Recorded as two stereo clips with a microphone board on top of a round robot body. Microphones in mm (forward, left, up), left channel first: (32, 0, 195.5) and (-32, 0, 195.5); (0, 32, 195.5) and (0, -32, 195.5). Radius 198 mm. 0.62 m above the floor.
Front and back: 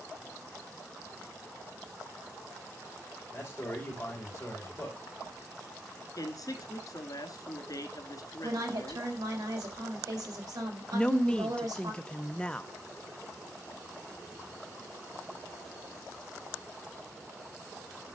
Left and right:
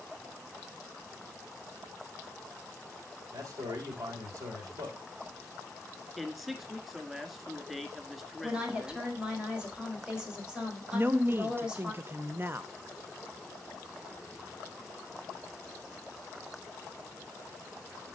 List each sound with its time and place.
3.3 s a man speaking: 60° right, 4 m
6.2 s a man speaking: 5° right, 2 m
8.4 s a woman speaking: 170° right, 4.5 m
10.9 s a woman speaking: 65° right, 0.9 m